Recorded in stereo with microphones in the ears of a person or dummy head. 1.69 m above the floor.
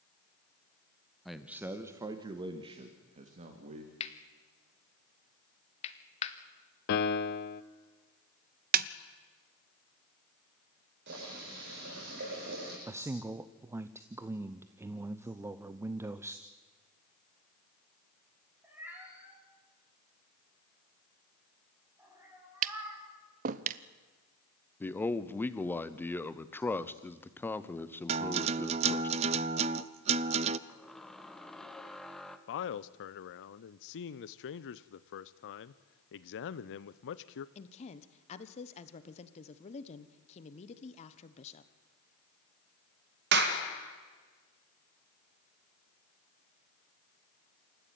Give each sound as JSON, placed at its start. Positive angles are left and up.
{"t": 1.2, "sound": "a man speaking", "side_deg": 0, "distance_m": 1.1}
{"t": 4.0, "sound": "cutlery clinking", "side_deg": 40, "distance_m": 1.4}
{"t": 6.9, "sound": "a piano", "side_deg": 65, "distance_m": 0.8}
{"t": 8.7, "sound": "a snare drum", "side_deg": -45, "distance_m": 0.8}
{"t": 11.1, "sound": "boiling", "side_deg": -65, "distance_m": 8.0}
{"t": 12.9, "sound": "a man speaking", "side_deg": -15, "distance_m": 0.6}
{"t": 18.6, "sound": "a cat meowing", "side_deg": -10, "distance_m": 5.5}
{"t": 22.6, "sound": "tapping", "side_deg": -40, "distance_m": 0.8}
{"t": 24.8, "sound": "a man speaking", "side_deg": 10, "distance_m": 0.9}
{"t": 28.1, "sound": "a guitar", "side_deg": -30, "distance_m": 0.7}
{"t": 30.7, "sound": "a squeak", "side_deg": 0, "distance_m": 1.4}
{"t": 32.5, "sound": "a man speaking", "side_deg": 65, "distance_m": 0.7}
{"t": 37.5, "sound": "a woman speaking", "side_deg": 45, "distance_m": 1.3}
{"t": 43.3, "sound": "a clap", "side_deg": -55, "distance_m": 2.0}